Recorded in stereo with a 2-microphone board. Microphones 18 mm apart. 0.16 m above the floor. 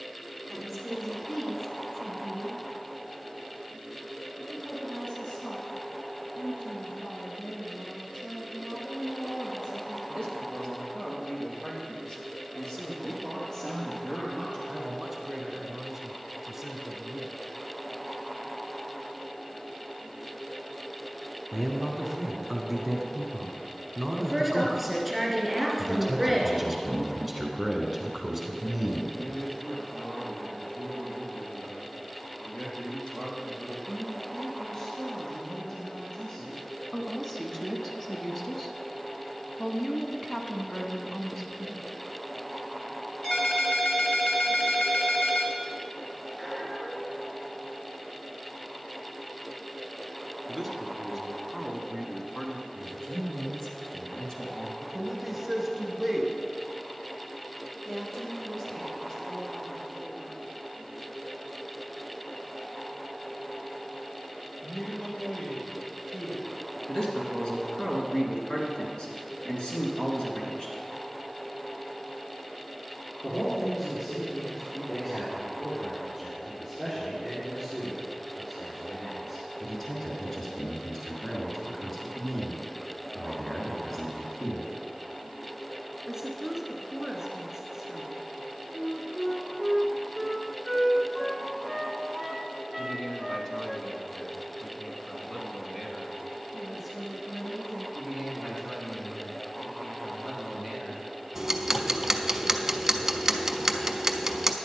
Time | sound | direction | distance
0.5 | a woman speaking | 15° left (ahead or behind) | 3 m
4.4 | a woman speaking | 65° left (ahead or behind) | 3.5 m
10.1 | a man speaking | 55° left (ahead or behind) | 3 m
13.0 | a woman speaking | 40° left (ahead or behind) | 1.9 m
14.7 | a man speaking | 15° right (ahead or behind) | 1.1 m
21.5 | a man speaking | 10° right (ahead or behind) | 1.0 m
24.2 | a woman speaking | 10° right (ahead or behind) | 3.5 m
25.8 | a man speaking | 5° right (ahead or behind) | 1.4 m
29.1 | a man speaking | 65° left (ahead or behind) | 3 m
33.9 | a man speaking | 35° left (ahead or behind) | 1.5 m
36.9 | a woman speaking | 20° left (ahead or behind) | 1.2 m
43.2 | a ringtone | 40° left (ahead or behind) | 1.2 m
46.4 | a squeak | centre (ahead or behind) | 1.7 m
50.5 | a man speaking | 10° left (ahead or behind) | 1.2 m
52.8 | a man speaking | 35° left (ahead or behind) | 2.5 m
54.8 | a man speaking | 5° right (ahead or behind) | 2.0 m
57.9 | a woman speaking | 30° left (ahead or behind) | 3 m
64.6 | a man speaking | 70° left (ahead or behind) | 4 m
66.9 | a man speaking | 45° left (ahead or behind) | 2.5 m
73.2 | a man speaking | 20° left (ahead or behind) | 2.5 m
79.6 | a man speaking | 25° left (ahead or behind) | 2.5 m
86.1 | a woman speaking | 15° right (ahead or behind) | 1.7 m
88.7 | a flute | centre (ahead or behind) | 1.1 m
92.8 | a man speaking | 25° left (ahead or behind) | 1.4 m
96.5 | a woman speaking | 5° right (ahead or behind) | 2.5 m
98.0 | a man speaking | 30° left (ahead or behind) | 2 m
101.3 | ticking | 20° right (ahead or behind) | 0.6 m